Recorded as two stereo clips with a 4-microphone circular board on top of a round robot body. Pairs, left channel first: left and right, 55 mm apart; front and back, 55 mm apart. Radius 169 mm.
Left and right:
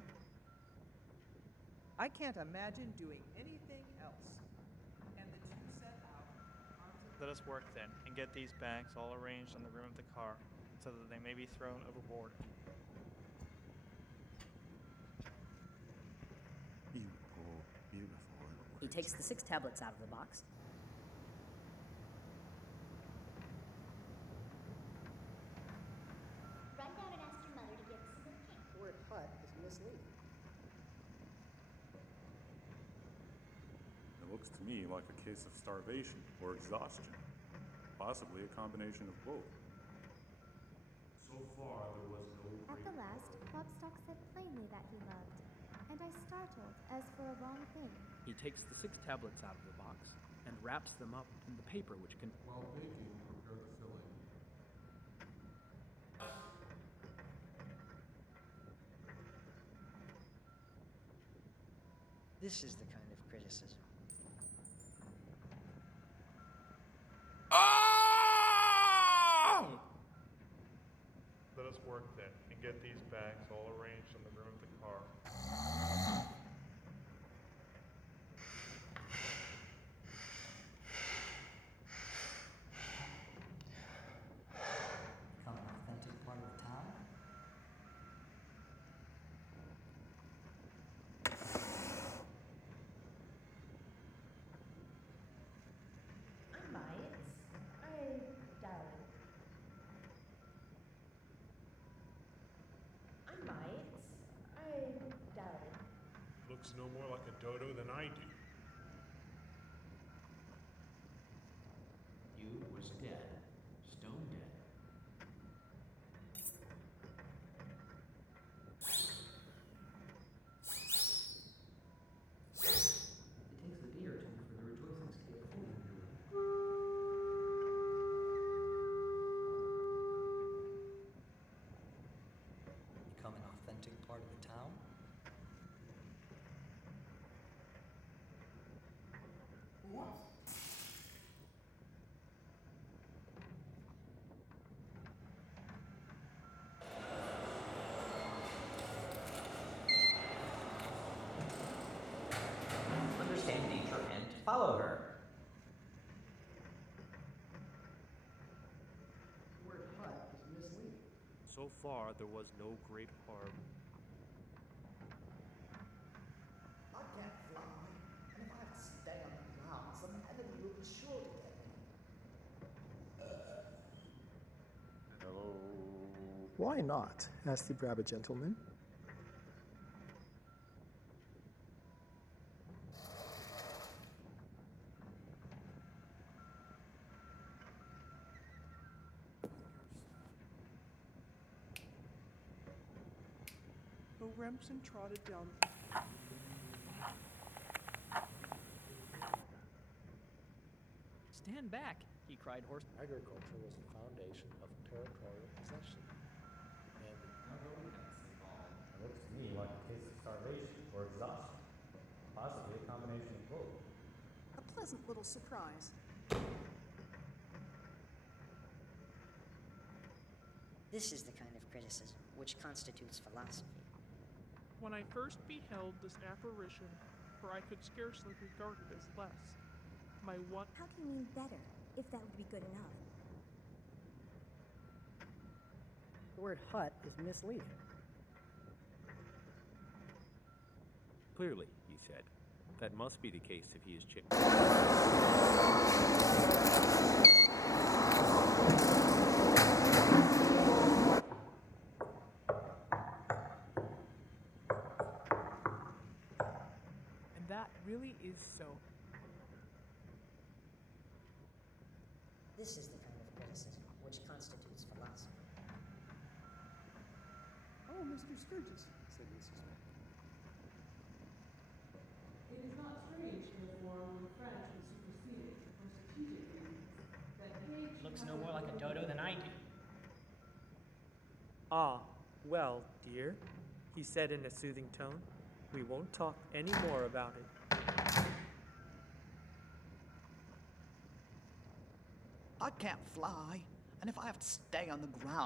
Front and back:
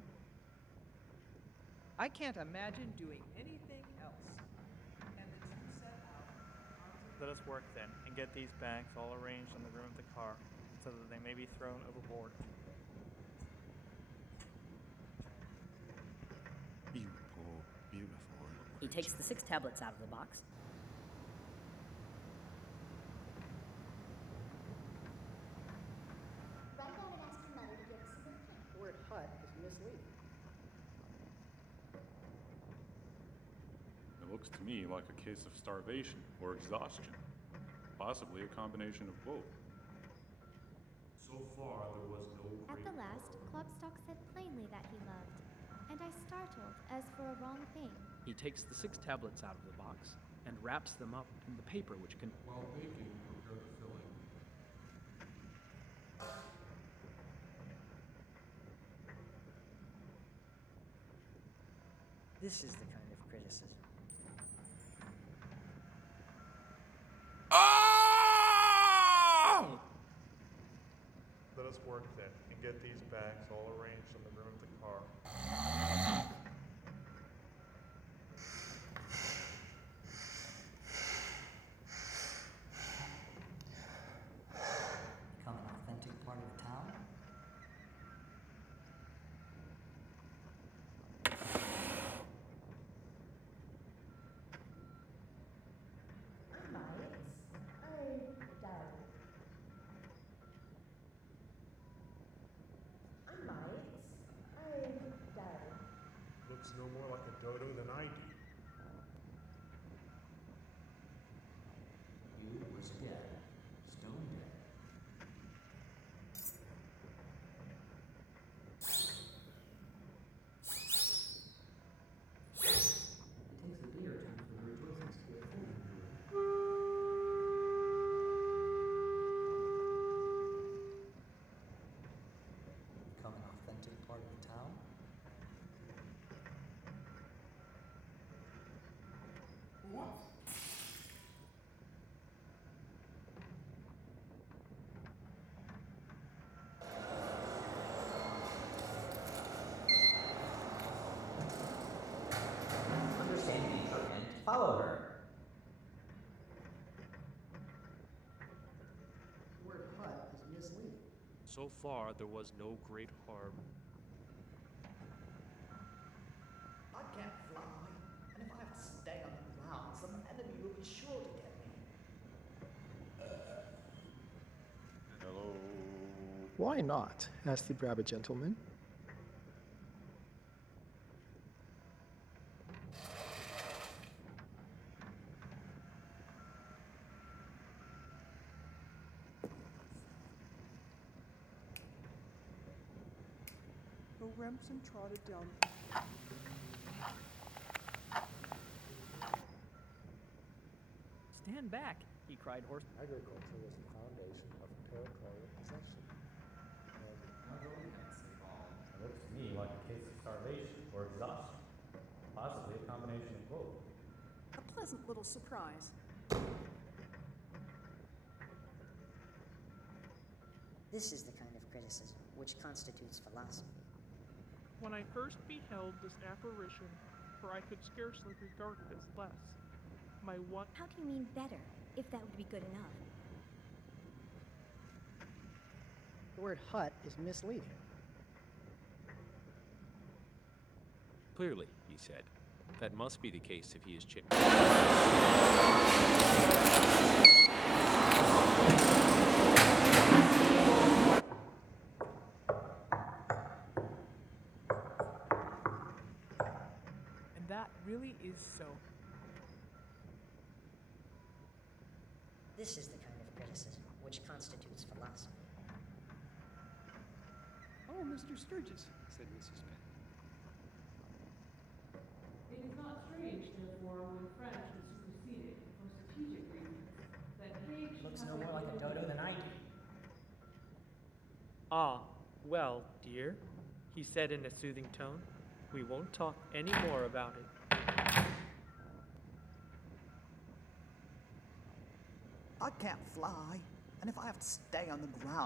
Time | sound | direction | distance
2.0 | a woman speaking | 125° right | 0.6 m
7.2 | a man speaking | 5° right | 1.0 m
11.5 | a whoosh | 25° left | 1.4 m
16.9 | a man speaking | 90° right | 1.1 m
18.8 | a man speaking | 50° left | 1.5 m
20.5 | a hiss | 105° left | 9 m
26.7 | a woman speaking | 20° left | 3.5 m
28.7 | a man speaking | 115° right | 3 m
34.2 | a man speaking | 115° right | 1.7 m
41.2 | a man speaking | 135° left | 9.5 m
42.7 | a woman speaking | 85° right | 1.5 m
48.3 | a man speaking | 125° left | 0.9 m
52.4 | a man speaking | 120° right | 7 m
56.2 | a snare drum | 25° left | 9 m
62.4 | a man speaking | 20° left | 1.1 m
64.1 | a clink | 55° right | 9 m
67.5 | a scream | 135° left | 0.9 m
71.5 | a man speaking | 160° right | 3 m
75.2 | snoring | 110° left | 1.3 m
78.4 | breathing | 160° left | 4 m
85.3 | a man speaking | 135° left | 7 m
91.2 | a drawer | 125° left | 1.0 m
96.5 | a woman speaking | 5° left | 4.5 m
103.3 | a woman speaking | 5° right | 4 m
106.4 | a man speaking | 10° right | 3 m
112.4 | a man speaking | 20° left | 7.5 m
116.3 | cutlery clinking | 30° left | 1.2 m
118.8 | a siren | 40° left | 7 m
123.5 | a man speaking | 170° left | 10 m
126.3 | a flute | 110° left | 0.8 m
133.1 | a man speaking | 5° left | 4 m
139.8 | breaking glass | 60° left | 8 m
146.8 | an alarm | 175° left | 4 m
153.1 | a man speaking | 5° left | 4.5 m
159.6 | a man speaking | 160° left | 8 m
161.5 | a man speaking | 70° left | 0.9 m
166.9 | a man speaking | 100° right | 4 m
173.2 | a bird | 130° right | 10 m
175.1 | singing | 120° right | 1.9 m
176.6 | a man speaking | 70° left | 0.9 m
182.9 | a sliding door | 100° left | 2 m
189.4 | a finger snap | 5° right | 1.2 m
194.2 | a woman speaking | 10° right | 1.5 m
195.6 | ticking | 60° right | 0.6 m
201.3 | a man speaking | 175° left | 0.7 m
202.9 | a man speaking | 5° right | 2.5 m
207.4 | a man speaking | 165° right | 9.5 m
208.9 | a man speaking | 120° right | 4.5 m
214.6 | a woman speaking | 50° left | 1.7 m
216.3 | a door slam | straight behind | 2.5 m
220.9 | a man speaking | straight ahead | 2.0 m
224.8 | a woman speaking | 5° right | 0.8 m
230.8 | a woman speaking | 115° left | 1.4 m
236.4 | a man speaking | 65° left | 0.7 m
241.4 | a man speaking | 80° left | 0.7 m
244.3 | an alarm | 90° left | 0.7 m
251.3 | knocking | 40° left | 3 m
257.4 | a woman speaking | 45° left | 0.7 m
262.6 | a man speaking | 100° left | 3.5 m
267.9 | a man speaking | 100° left | 2 m
272.5 | a woman speaking | 70° right | 9 m
277.9 | a man speaking | 20° right | 5 m
281.7 | a woman speaking | 60° right | 1.1 m
286.7 | a cupboard door | 65° left | 1.6 m
292.6 | a man speaking | 15° right | 1.1 m